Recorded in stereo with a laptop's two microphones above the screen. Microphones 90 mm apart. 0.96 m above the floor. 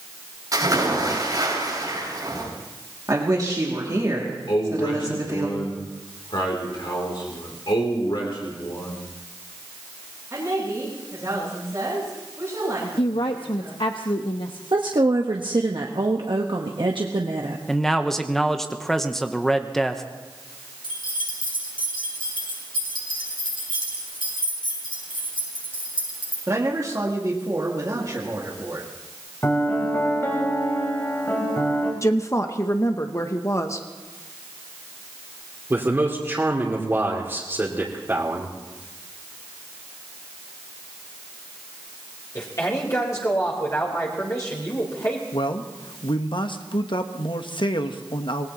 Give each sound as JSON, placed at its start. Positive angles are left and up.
{"t": 0.5, "sound": "a splash", "side_deg": -45, "distance_m": 6.5}
{"t": 3.1, "sound": "a woman speaking", "side_deg": -45, "distance_m": 2.5}
{"t": 4.5, "sound": "a man speaking", "side_deg": 65, "distance_m": 3.0}
{"t": 10.3, "sound": "a woman speaking", "side_deg": -30, "distance_m": 9.5}
{"t": 13.0, "sound": "a woman speaking", "side_deg": 70, "distance_m": 0.9}
{"t": 14.7, "sound": "a woman speaking", "side_deg": -60, "distance_m": 1.2}
{"t": 17.7, "sound": "a man speaking", "side_deg": 5, "distance_m": 0.8}
{"t": 20.8, "sound": "keys jangling", "side_deg": 70, "distance_m": 7.0}
{"t": 26.5, "sound": "a man speaking", "side_deg": -40, "distance_m": 1.9}
{"t": 29.4, "sound": "a piano", "side_deg": 25, "distance_m": 2.0}
{"t": 32.0, "sound": "a woman speaking", "side_deg": 35, "distance_m": 0.7}
{"t": 35.7, "sound": "a man speaking", "side_deg": -25, "distance_m": 2.5}
{"t": 42.4, "sound": "a man speaking", "side_deg": 35, "distance_m": 3.5}
{"t": 45.3, "sound": "a man speaking", "side_deg": 65, "distance_m": 1.1}